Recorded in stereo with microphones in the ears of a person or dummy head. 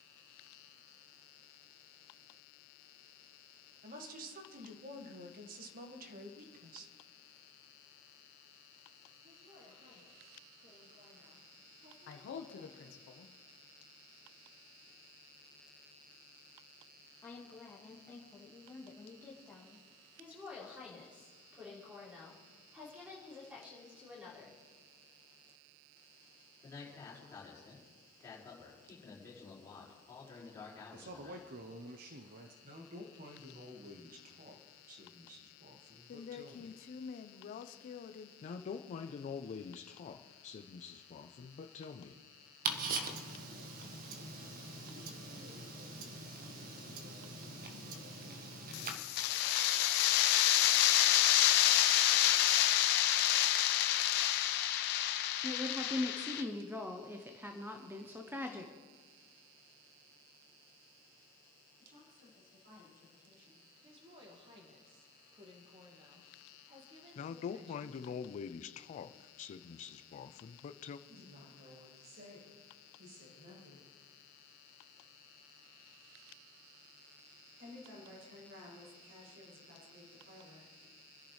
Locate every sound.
3.8 s a woman speaking: 55° right (ahead or behind), 1.9 m
9.2 s a woman speaking: 40° right (ahead or behind), 3.5 m
12.1 s a man speaking: 65° left (ahead or behind), 1.1 m
17.2 s a woman speaking: 15° left (ahead or behind), 1.7 m
20.2 s a woman speaking: 5° right (ahead or behind), 5.5 m
26.6 s a man speaking: 15° left (ahead or behind), 5 m
30.9 s a man speaking: 50° right (ahead or behind), 0.8 m
32.6 s a man speaking: 45° right (ahead or behind), 1.7 m
36.1 s a woman speaking: 45° left (ahead or behind), 0.8 m
38.4 s a man speaking: 35° left (ahead or behind), 0.7 m
42.6 s ticking: 55° right (ahead or behind), 1.3 m
48.7 s keys jangling: 60° left (ahead or behind), 1.3 m
55.4 s a woman speaking: 10° right (ahead or behind), 0.7 m
61.8 s a woman speaking: 55° right (ahead or behind), 5 m
63.8 s a woman speaking: 30° right (ahead or behind), 1.9 m
67.2 s a man speaking: 40° left (ahead or behind), 0.6 m
71.1 s a woman speaking: 85° right, 8 m
77.6 s a woman speaking: 80° right, 7 m